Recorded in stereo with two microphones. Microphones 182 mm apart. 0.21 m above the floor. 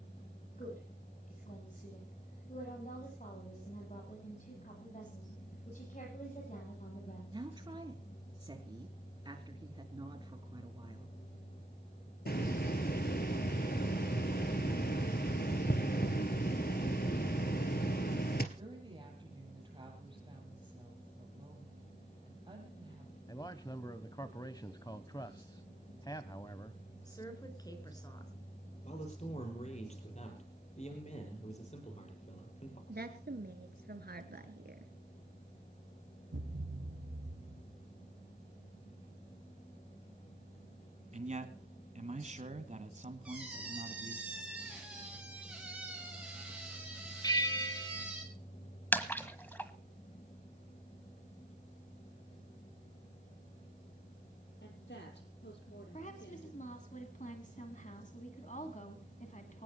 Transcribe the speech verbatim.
"Good!" exclaimed the student, who had unveiled his followers and had brought with him two copper vessels, which he carefully set down upon the ground. "Now try it," said he, after he had gnawed for quite a while. During the afternoon, the travelers found themselves in a lonely and uninhabited. A large number of the corporations called trusts have, however, served with caper sauce. While the storm raged without, the young man, who was a simple-hearted fellow, confided. "That's the maids from hard by here." And yet, am I sure that at some point it was not abused? At that, post-mortem. Perhaps Missus Moss would have planned to sell the house so we could all go if I'd told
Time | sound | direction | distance
0.6 | a woman speaking | 45° left (ahead or behind) | 9 m
7.3 | a woman speaking | 25° right (ahead or behind) | 3.5 m
12.3 | a hiss | 60° left (ahead or behind) | 2 m
18.6 | a woman speaking | 25° right (ahead or behind) | 7.5 m
23.3 | a man speaking | 20° left (ahead or behind) | 1.0 m
27.1 | a woman speaking | 20° left (ahead or behind) | 3.5 m
28.8 | a man speaking | 40° left (ahead or behind) | 5.5 m
32.9 | a woman speaking | 60° right (ahead or behind) | 3 m
36.3 | a thud | 65° right (ahead or behind) | 5.5 m
41.1 | a man speaking | 40° right (ahead or behind) | 2 m
43.2 | a squeak | 5° right (ahead or behind) | 3.5 m
47.2 | a bell | 20° left (ahead or behind) | 4 m
48.9 | a splash | 10° left (ahead or behind) | 1.5 m
54.6 | a woman speaking | 80° left | 5.5 m
55.9 | a woman speaking | 45° left (ahead or behind) | 2 m